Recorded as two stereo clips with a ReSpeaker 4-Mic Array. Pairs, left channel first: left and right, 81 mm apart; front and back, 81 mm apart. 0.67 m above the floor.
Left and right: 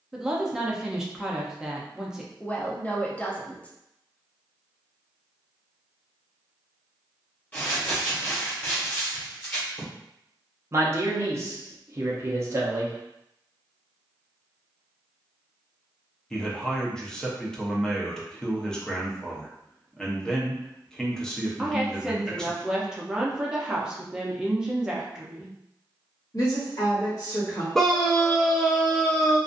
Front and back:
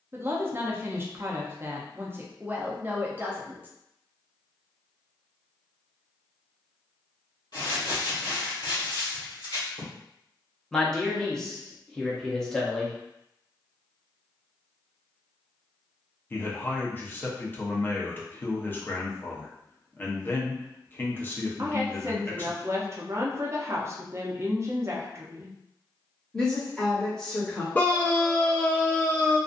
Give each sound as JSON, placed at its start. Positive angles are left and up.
{"t": 0.1, "sound": "a woman speaking", "azimuth_deg": -165, "distance_m": 0.5}
{"t": 2.4, "sound": "a woman speaking", "azimuth_deg": 140, "distance_m": 0.5}
{"t": 7.5, "sound": "crumpling", "azimuth_deg": 20, "distance_m": 1.3}
{"t": 10.7, "sound": "a man speaking", "azimuth_deg": -75, "distance_m": 0.7}
{"t": 16.3, "sound": "a man speaking", "azimuth_deg": 20, "distance_m": 0.6}
{"t": 21.6, "sound": "a woman speaking", "azimuth_deg": -165, "distance_m": 0.6}
{"t": 26.3, "sound": "a woman speaking", "azimuth_deg": 80, "distance_m": 1.7}
{"t": 27.8, "sound": "a scream", "azimuth_deg": 10, "distance_m": 0.6}